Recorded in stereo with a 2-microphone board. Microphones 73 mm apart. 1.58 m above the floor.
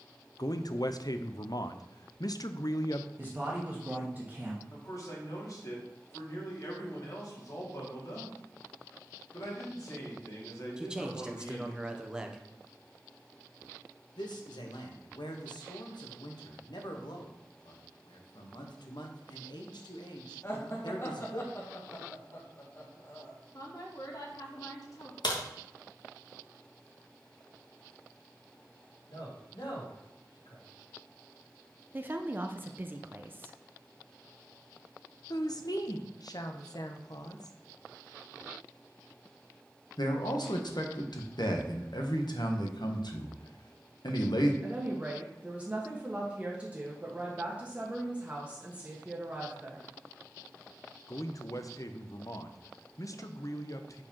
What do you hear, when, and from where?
0.4 s a man speaking: 60° left (ahead or behind), 0.5 m
3.2 s a man speaking: 25° right (ahead or behind), 1.2 m
4.7 s a man speaking: 50° left (ahead or behind), 2 m
10.8 s a man speaking: 10° right (ahead or behind), 0.8 m
14.2 s a man speaking: 80° left, 1.2 m
20.4 s laughter: 35° left (ahead or behind), 1.5 m
23.5 s a woman speaking: 55° left (ahead or behind), 2.0 m
25.2 s a crack: 75° left (ahead or behind), 1.5 m
29.1 s a man speaking: 80° left, 3 m
31.9 s a woman speaking: 30° right (ahead or behind), 0.5 m
35.3 s a woman speaking: 60° left (ahead or behind), 0.8 m
40.0 s a man speaking: 70° left (ahead or behind), 1.1 m
44.6 s a woman speaking: 20° right (ahead or behind), 1.1 m
51.1 s a man speaking: 50° left (ahead or behind), 0.6 m